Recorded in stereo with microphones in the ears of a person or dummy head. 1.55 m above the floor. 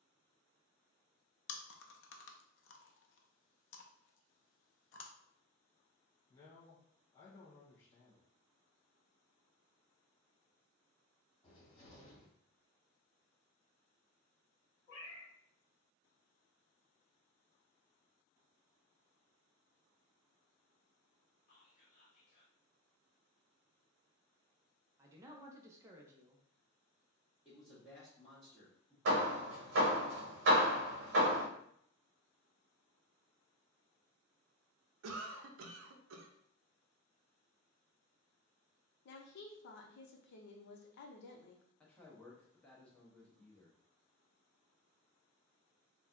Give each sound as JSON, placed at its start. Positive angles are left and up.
{"t": 1.5, "sound": "chewing", "side_deg": 65, "distance_m": 0.5}
{"t": 6.3, "sound": "a man speaking", "side_deg": 20, "distance_m": 0.6}
{"t": 11.4, "sound": "a cupboard door", "side_deg": 30, "distance_m": 1.3}
{"t": 14.9, "sound": "a cat meowing", "side_deg": 50, "distance_m": 1.4}
{"t": 21.5, "sound": "whispering", "side_deg": 50, "distance_m": 1.4}
{"t": 25.0, "sound": "a man speaking", "side_deg": -20, "distance_m": 0.7}
{"t": 27.4, "sound": "a man speaking", "side_deg": 0, "distance_m": 1.6}
{"t": 29.1, "sound": "hammering", "side_deg": -50, "distance_m": 0.9}
{"t": 35.0, "sound": "a cough", "side_deg": -85, "distance_m": 0.6}
{"t": 39.0, "sound": "a woman speaking", "side_deg": 65, "distance_m": 0.7}
{"t": 41.8, "sound": "a man speaking", "side_deg": 10, "distance_m": 1.1}